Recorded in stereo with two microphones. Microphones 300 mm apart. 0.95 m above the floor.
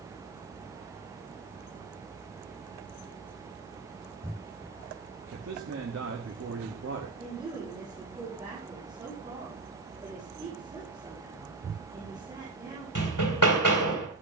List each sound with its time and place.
5.3 s a man speaking: 50° right (ahead or behind), 1.9 m
7.2 s a woman speaking: 10° right (ahead or behind), 7 m
12.9 s hammering: 80° left, 3.5 m